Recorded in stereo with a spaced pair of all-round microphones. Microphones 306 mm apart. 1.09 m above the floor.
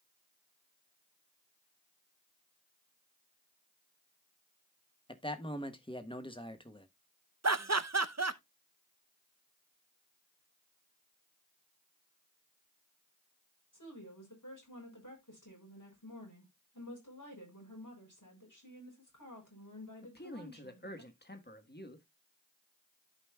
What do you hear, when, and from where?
5.1 s a man speaking: 15° left (ahead or behind), 1.3 m
7.4 s laughter: 55° right (ahead or behind), 0.7 m
13.7 s a woman speaking: 85° left, 5 m
20.0 s a man speaking: 30° left (ahead or behind), 1.4 m